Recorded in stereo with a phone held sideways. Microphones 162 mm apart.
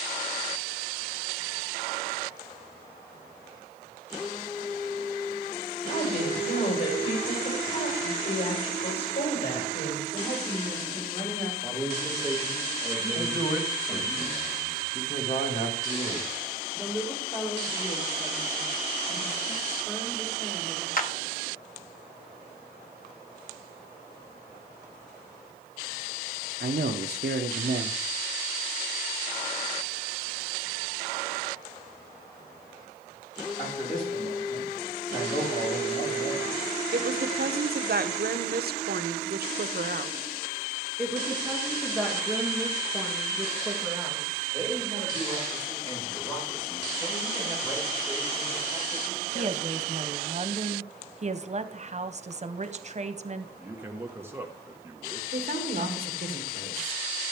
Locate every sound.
5.9 s a woman speaking: 85° left, 5.5 m
10.1 s a woman speaking: 25° left (ahead or behind), 4 m
11.6 s a man speaking: 20° left (ahead or behind), 4 m
13.2 s a man speaking: 55° left (ahead or behind), 1.7 m
16.7 s a woman speaking: 20° left (ahead or behind), 3.5 m
21.0 s a clap: 55° left (ahead or behind), 0.9 m
26.6 s a man speaking: 75° right (ahead or behind), 0.6 m
33.6 s a man speaking: 55° left (ahead or behind), 7 m
36.9 s a woman speaking: 65° right (ahead or behind), 0.6 m
41.0 s a woman speaking: 10° right (ahead or behind), 2 m
44.5 s a man speaking: 15° left (ahead or behind), 6 m
49.4 s a woman speaking: 45° right (ahead or behind), 0.7 m
53.6 s a man speaking: 15° right (ahead or behind), 1.3 m
55.3 s a woman speaking: 60° right (ahead or behind), 2 m